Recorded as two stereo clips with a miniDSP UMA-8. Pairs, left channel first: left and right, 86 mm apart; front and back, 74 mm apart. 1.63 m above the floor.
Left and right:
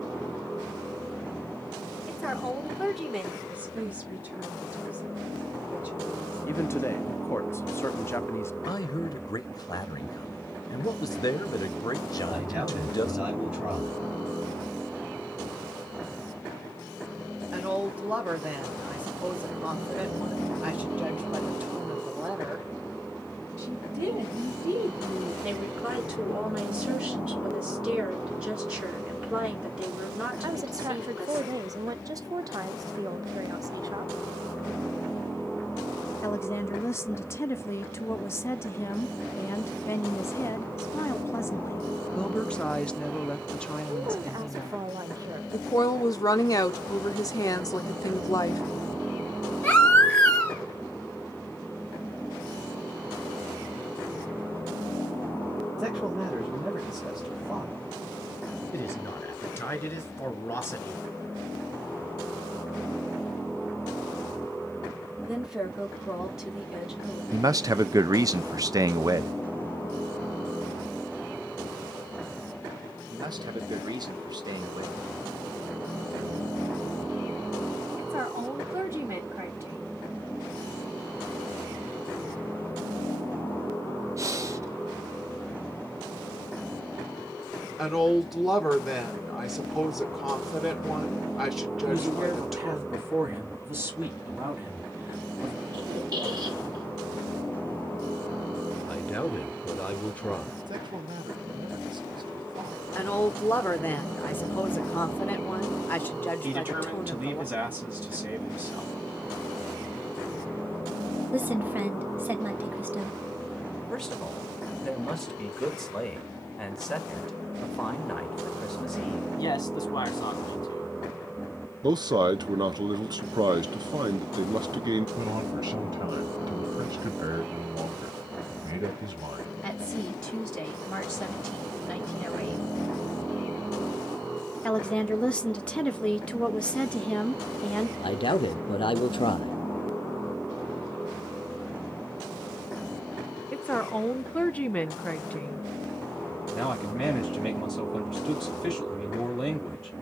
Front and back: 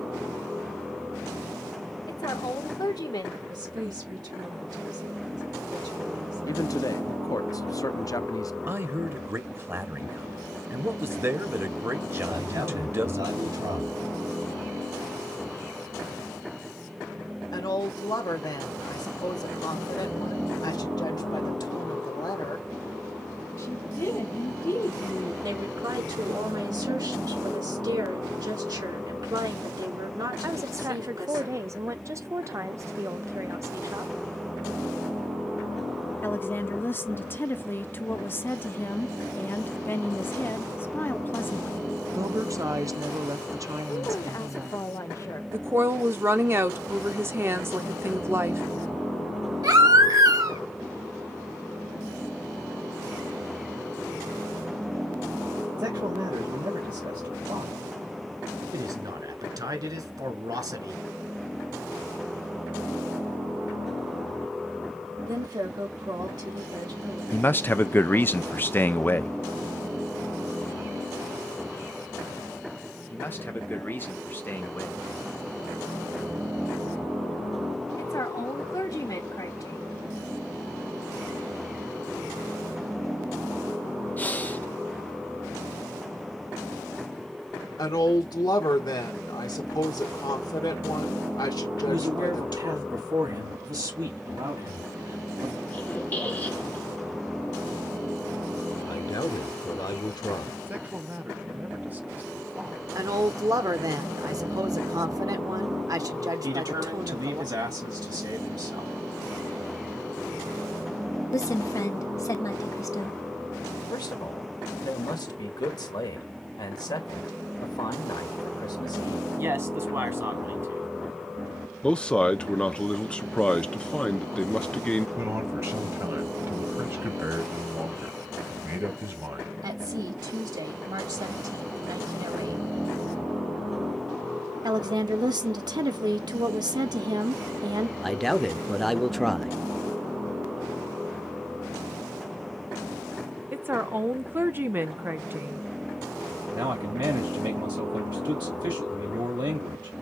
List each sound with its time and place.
2.1 s a woman speaking: 5° right, 1.5 m
3.5 s a woman speaking: 160° right, 2 m
6.5 s a man speaking: 30° left, 0.5 m
8.7 s a man speaking: 130° left, 0.9 m
12.3 s a man speaking: 165° right, 4 m
17.5 s a woman speaking: 20° right, 1.5 m
23.6 s a woman speaking: 45° right, 1.6 m
25.4 s a woman speaking: 170° right, 3.5 m
30.4 s a woman speaking: 135° right, 0.6 m
36.2 s a woman speaking: 45° left, 0.6 m
42.1 s a woman speaking: 165° left, 0.6 m
43.9 s a woman speaking: 45° right, 0.9 m
45.5 s a woman speaking: 130° left, 0.7 m
49.6 s a baby crying: 160° left, 1.9 m
55.8 s a man speaking: 170° right, 2.0 m
58.7 s a man speaking: 155° left, 2 m
65.3 s a woman speaking: 170° right, 3 m
67.3 s a man speaking: 55° right, 0.6 m
73.1 s a man speaking: 60° right, 1.3 m
78.0 s a woman speaking: 35° right, 2.5 m
84.2 s breathing: 55° right, 0.7 m
87.8 s a woman speaking: 5° right, 1.6 m
91.8 s a man speaking: 150° right, 3 m
95.7 s a squeak: 60° right, 1.6 m
98.8 s a man speaking: 20° left, 0.9 m
100.7 s a man speaking: 115° right, 1.1 m
102.9 s a woman speaking: 155° left, 1.0 m
106.4 s a man speaking: 160° right, 3 m
111.3 s a woman speaking: 25° right, 1.0 m
113.9 s a man speaking: 5° left, 1.7 m
119.4 s a man speaking: 135° left, 1.1 m
121.8 s a man speaking: 70° right, 0.7 m
125.2 s a man speaking: 125° right, 1.8 m
129.6 s a woman speaking: 170° left, 2.5 m
134.6 s a woman speaking: 165° left, 1.0 m
138.0 s a man speaking: 90° left, 0.5 m
143.5 s a woman speaking: 150° left, 0.7 m
146.5 s a man speaking: 175° left, 1.3 m